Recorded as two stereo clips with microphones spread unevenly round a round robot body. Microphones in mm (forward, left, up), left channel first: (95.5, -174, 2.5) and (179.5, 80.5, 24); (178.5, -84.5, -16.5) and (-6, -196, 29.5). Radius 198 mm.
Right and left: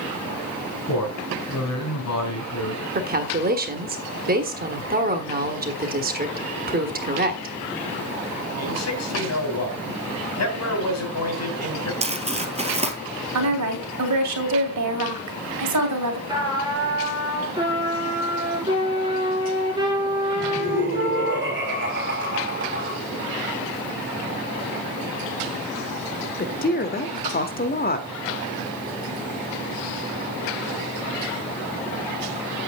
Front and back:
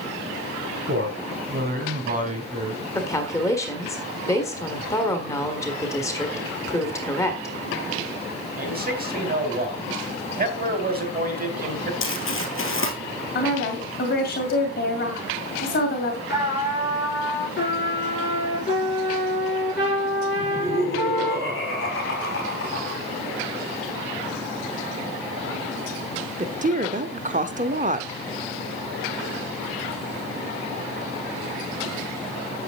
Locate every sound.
0.9 s a man speaking: 115° right, 4.5 m; by 2.9 s 80° right, 4.5 m
3.0 s a woman speaking: 60° left, 1.5 m
8.6 s a man speaking: 100° right, 3.5 m
12.0 s crumpling: 5° left, 2 m
13.3 s a woman speaking: 75° left, 2.5 m
16.3 s a trumpet: 5° right, 8 m
20.4 s laughter: 30° left, 3 m
26.4 s a woman speaking: 100° right, 1.0 m